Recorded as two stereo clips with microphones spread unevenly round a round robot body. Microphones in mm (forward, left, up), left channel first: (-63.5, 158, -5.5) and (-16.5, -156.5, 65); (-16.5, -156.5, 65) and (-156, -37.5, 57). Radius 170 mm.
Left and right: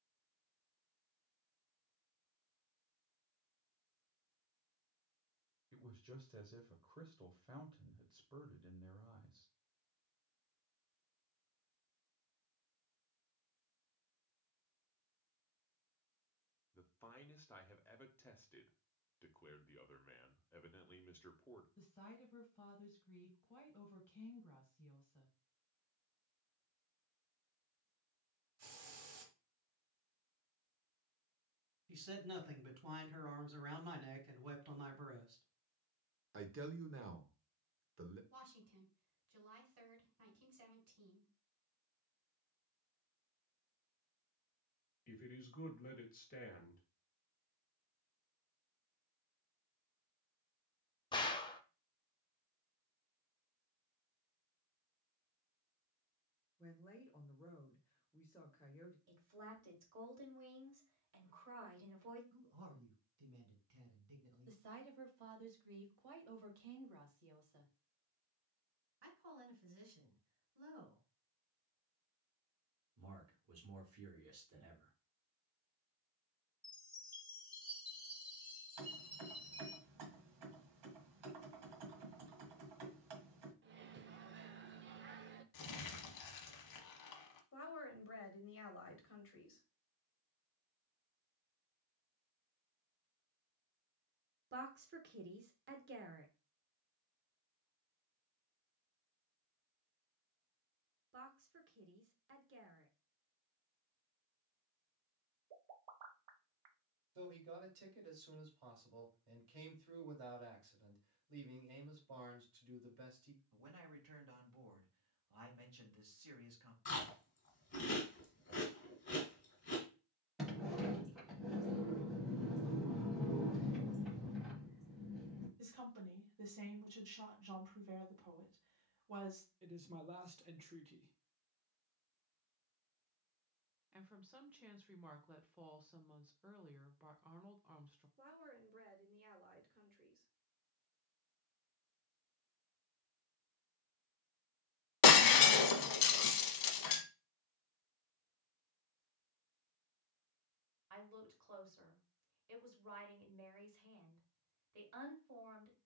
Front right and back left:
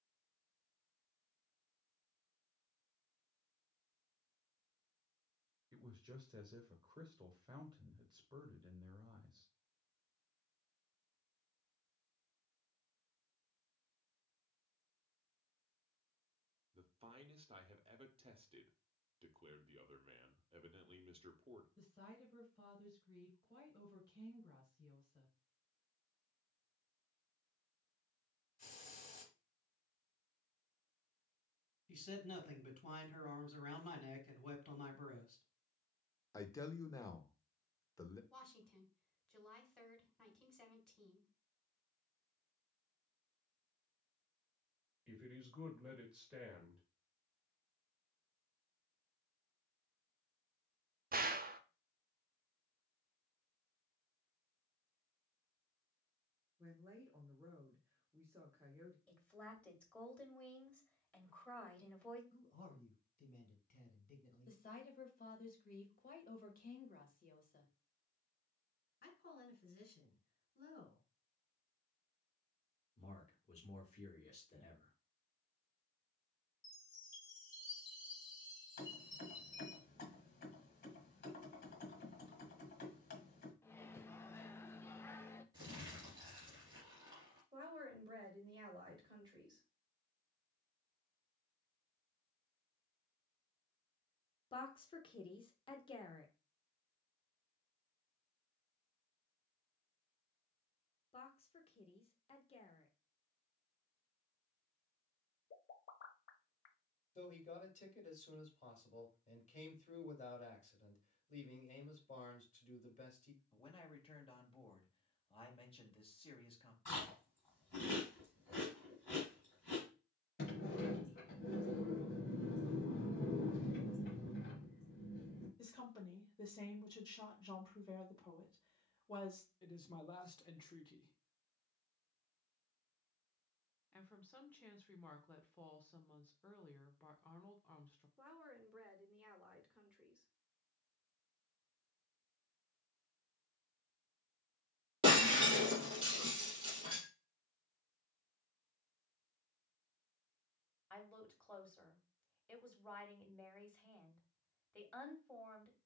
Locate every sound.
5.7 s a man speaking: 165° right, 1.2 m
16.7 s a man speaking: 155° left, 0.9 m
21.8 s a woman speaking: 25° left, 2 m
28.6 s a hiss: 90° right, 2 m
31.9 s a man speaking: 85° right, 2.5 m
36.3 s a man speaking: 95° right, 0.9 m
38.3 s a woman speaking: 130° right, 2.5 m
45.1 s a man speaking: 60° left, 1.5 m
51.1 s a gunshot: 160° left, 0.6 m
56.6 s a woman speaking: 105° left, 1.2 m
59.1 s a woman speaking: 125° right, 2 m
62.3 s a man speaking: 75° right, 2.5 m
64.5 s a woman speaking: 75° right, 2.0 m
69.0 s a woman speaking: 75° right, 2.5 m
73.0 s a man speaking: 55° right, 1.6 m
76.6 s a chime: 25° left, 1.8 m
78.8 s keys jangling: 70° right, 1.8 m
83.6 s a microwave: 105° right, 0.6 m
85.5 s crumpling: 65° left, 0.9 m
87.5 s a woman speaking: 80° left, 1.5 m
94.5 s a woman speaking: 40° right, 0.8 m
101.1 s a woman speaking: 45° right, 1.0 m
105.5 s a pop: 50° right, 0.8 m
107.2 s a man speaking: 85° right, 2.5 m
113.5 s a man speaking: 95° right, 2 m
116.8 s chewing: 40° left, 1.6 m
120.4 s a sliding door: 10° left, 0.8 m
125.6 s a woman speaking: 105° right, 1.8 m
129.6 s a man speaking: 5° right, 0.8 m
133.9 s a woman speaking: 30° left, 0.8 m
138.2 s a woman speaking: 145° right, 1.4 m
145.0 s breaking glass: 65° left, 0.6 m
150.9 s a woman speaking: 125° right, 2 m